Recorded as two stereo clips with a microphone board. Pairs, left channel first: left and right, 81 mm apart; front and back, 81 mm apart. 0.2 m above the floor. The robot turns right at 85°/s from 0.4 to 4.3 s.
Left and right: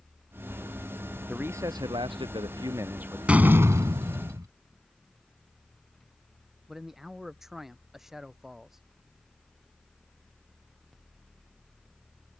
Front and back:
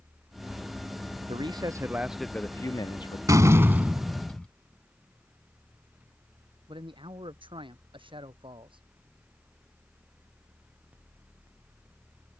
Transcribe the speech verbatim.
The recess had lasted but a few minutes, but... But in the hour of triumph, a shadow falls.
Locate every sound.
1.3 s a man speaking: 165° right; by 3.2 s 5° right
3.3 s a door slam: 160° right; by 4.5 s 75° right
6.7 s a man speaking: 175° right